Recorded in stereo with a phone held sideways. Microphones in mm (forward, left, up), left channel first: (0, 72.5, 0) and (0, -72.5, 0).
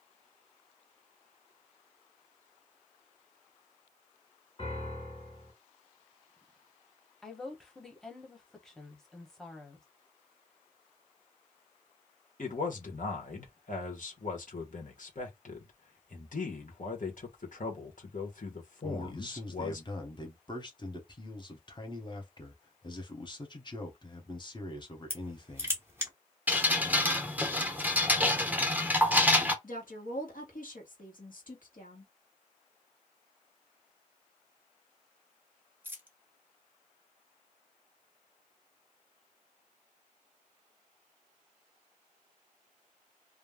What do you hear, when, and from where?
4.6 s a piano: 40° left (ahead or behind), 1.9 m
7.2 s a woman speaking: 5° left (ahead or behind), 0.9 m
12.4 s a man speaking: 65° left (ahead or behind), 1.0 m
18.8 s a man speaking: 30° left (ahead or behind), 0.9 m
25.1 s crushing: 15° right (ahead or behind), 1.1 m
26.5 s dripping: 10° right (ahead or behind), 0.7 m
29.6 s a woman speaking: 70° left (ahead or behind), 1.2 m
35.8 s a dropped coin: 15° right (ahead or behind), 0.8 m